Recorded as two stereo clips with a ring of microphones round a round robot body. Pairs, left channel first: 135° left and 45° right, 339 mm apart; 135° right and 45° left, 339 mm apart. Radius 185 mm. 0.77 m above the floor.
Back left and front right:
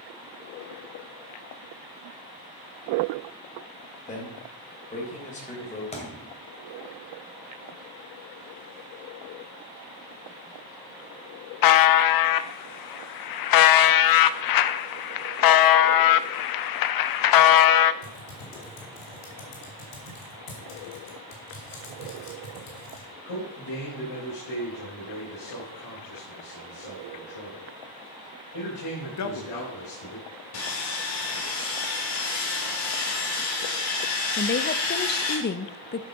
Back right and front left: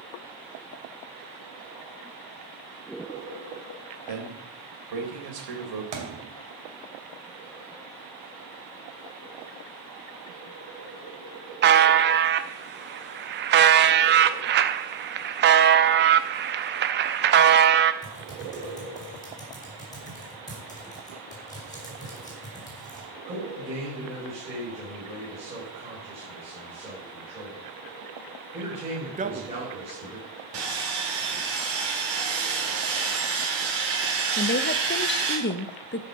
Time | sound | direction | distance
4.1 | a man speaking | 65° left | 3.5 m
5.9 | a thud | 60° left | 2 m
11.6 | a buzzer | 105° left | 0.6 m
18.0 | typing on a keyboard | 145° left | 3.5 m
23.2 | a man speaking | 120° left | 5 m
29.2 | a man speaking | 110° left | 1.1 m
30.5 | sawing | 95° left | 3.5 m
34.4 | a woman speaking | straight behind | 0.7 m